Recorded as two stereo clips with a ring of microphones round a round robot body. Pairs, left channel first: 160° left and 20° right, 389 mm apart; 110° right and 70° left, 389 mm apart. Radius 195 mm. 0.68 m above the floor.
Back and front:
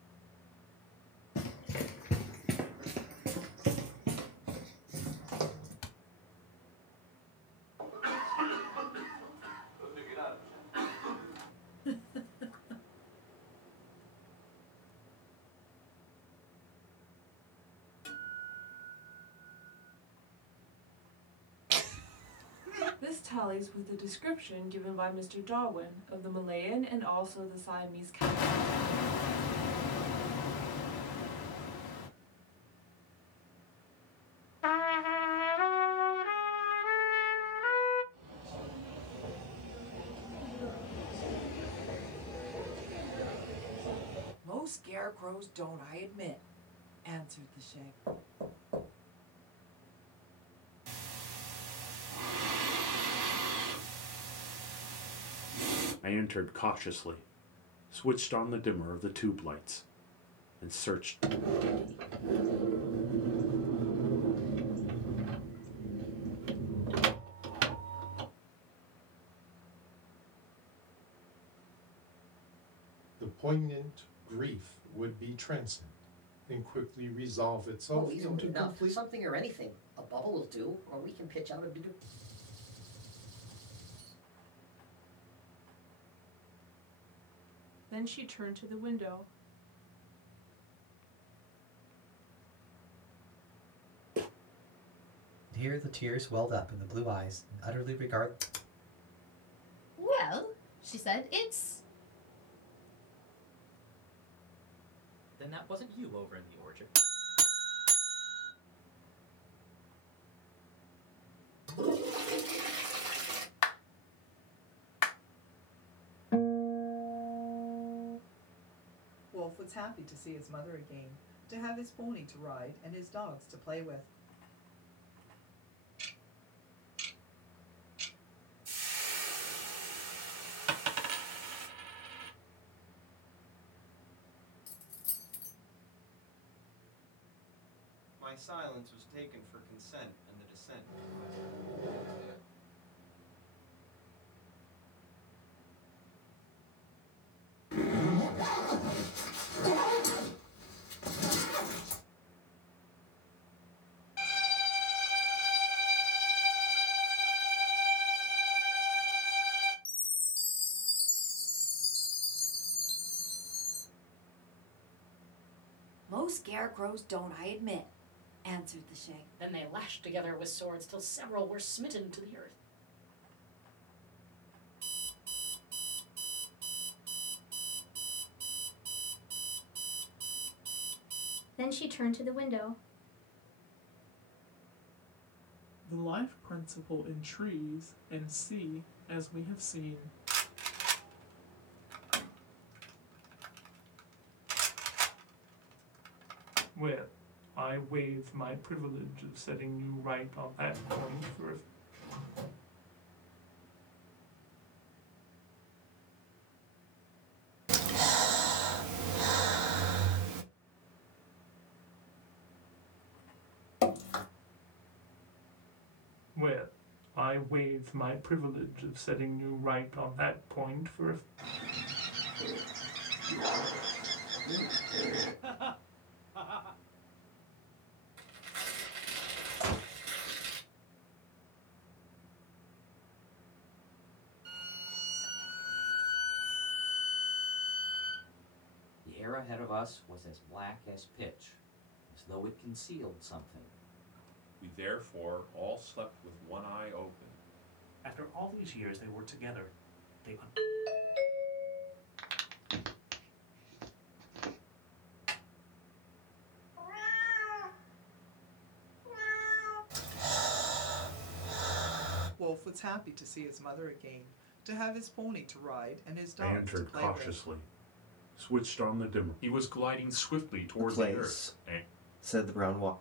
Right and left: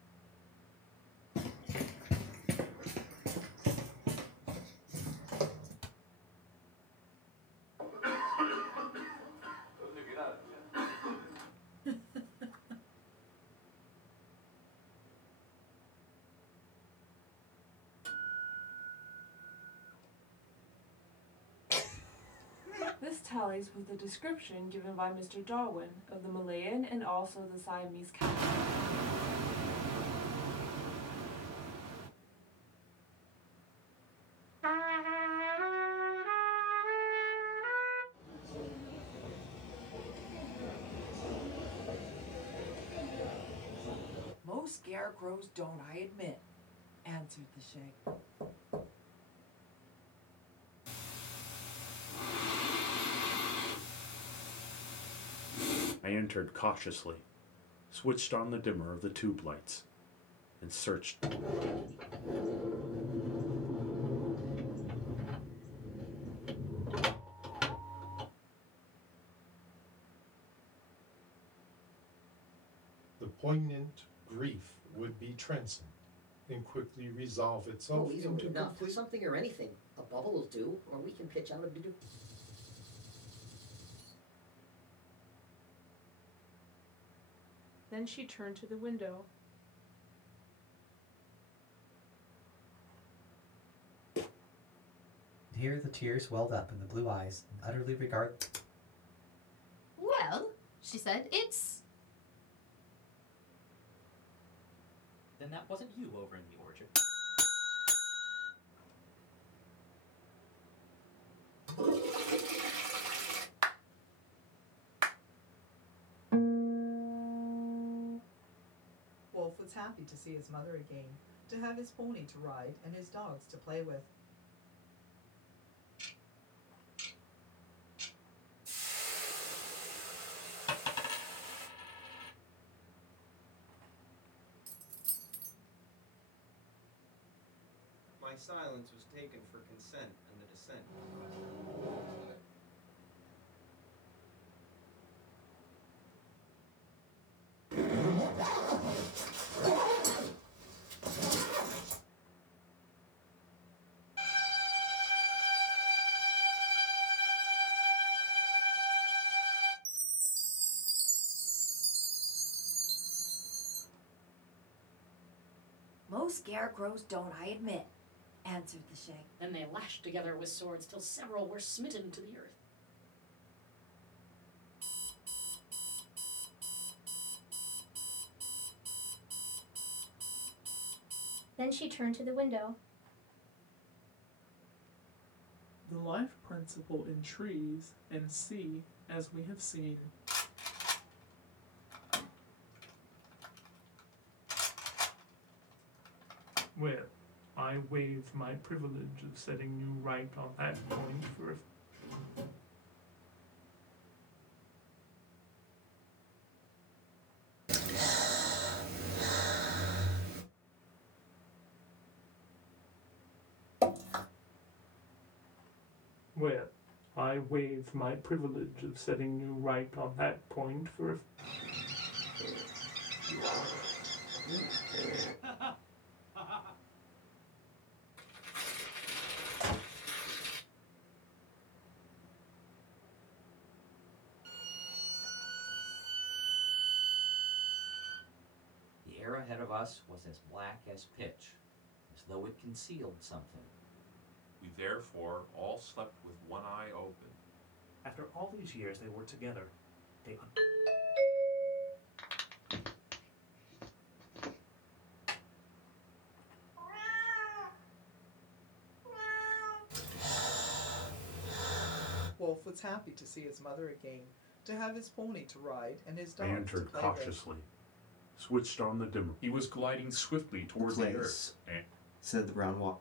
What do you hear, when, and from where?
1.4 s running footsteps: 160° right, 0.9 m; by 5.7 s 20° left, 2 m
5.8 s a thud: 140° left, 0.9 m
7.8 s a cough: 15° left, 2.5 m
11.8 s a giggle: 115° left, 1.0 m
18.1 s a guitar: 135° left, 1.5 m
21.7 s laughter: 35° right, 0.6 m
23.0 s a woman speaking: 30° right, 1.3 m
28.2 s an explosion: 120° left, 0.7 m
34.6 s a trumpet: 135° left, 0.5 m
38.1 s footsteps: 40° right, 1.5 m; by 41.8 s 165° right, 1.1 m
40.8 s footsteps: 165° left, 1.2 m; by 44.3 s 40° right, 1.3 m
44.4 s a woman speaking: 25° right, 1.4 m
48.1 s knocking: 5° left, 1.6 m
50.9 s breathing: 55° right, 1.0 m
56.0 s a man speaking: 160° right, 0.5 m
61.2 s a sliding door: 20° right, 0.7 m
73.2 s a man speaking: 10° left, 1.9 m
77.9 s a man speaking: straight ahead, 1.8 m
82.0 s a gunshot: 10° right, 1.7 m
87.9 s a woman speaking: 20° right, 0.7 m
94.2 s footsteps: 75° right, 0.7 m
95.5 s a man speaking: 30° right, 2.5 m
98.4 s a finger snap: 175° right, 0.9 m
100.0 s a woman speaking: 135° right, 0.8 m
105.4 s a man speaking: 55° right, 0.8 m
107.0 s a buzzer: 25° right, 1.3 m
111.7 s a toilet flushing: 40° left, 1.4 m
113.6 s a clap: 115° left, 1.0 m
116.3 s a guitar: 105° left, 1.1 m
119.3 s a woman speaking: 80° left, 1.5 m
126.0 s ticking: 5° right, 2 m
128.7 s frying: 5° left, 2 m
130.7 s a dropped coin: 35° right, 0.9 m
134.7 s keys jangling: 90° left, 0.9 m
138.2 s a man speaking: 5° left, 2.0 m
140.9 s a microwave: 25° left, 2.0 m
147.7 s a zipper: 100° left, 1.5 m
154.2 s a violin: 135° left, 1.4 m
159.8 s a chime: 85° left, 0.9 m
166.1 s a woman speaking: 15° right, 1.1 m
169.4 s a man speaking: 10° right, 1.8 m
174.8 s an alarm clock: 10° left, 1.7 m
181.6 s a woman speaking: 135° left, 1.3 m
185.8 s a woman speaking: 165° right, 1.2 m
190.3 s a rattle: 30° right, 0.9 m
196.8 s a woman speaking: 15° left, 1.3 m
200.7 s a drawer: 5° right, 1.7 m
207.7 s breathing: 5° left, 0.5 m
213.8 s dripping: 150° left, 1.3 m
216.3 s a woman speaking: 35° right, 2 m
221.4 s a bird: straight ahead, 2 m
225.4 s laughter: 20° left, 1.7 m
228.2 s tearing paper: 30° right, 1.3 m
229.6 s a gunshot: 30° left, 1.2 m
234.4 s a violin: 40° left, 1.1 m
239.1 s a man speaking: 80° left, 1.7 m
244.6 s a man speaking: 40° left, 1.0 m
248.0 s a man speaking: 30° right, 1.6 m
250.6 s a doorbell: 20° left, 0.9 m
252.2 s a crack: 30° right, 0.8 m
255.3 s a snare drum: 35° right, 1.4 m
256.8 s a cat meowing: 110° left, 1.4 m
259.9 s breathing: 10° left, 2.5 m
262.4 s a woman speaking: 40° right, 0.7 m
266.4 s a man speaking: 40° right, 0.9 m
269.4 s a man speaking: 165° right, 0.7 m
270.8 s a man speaking: 120° right, 0.8 m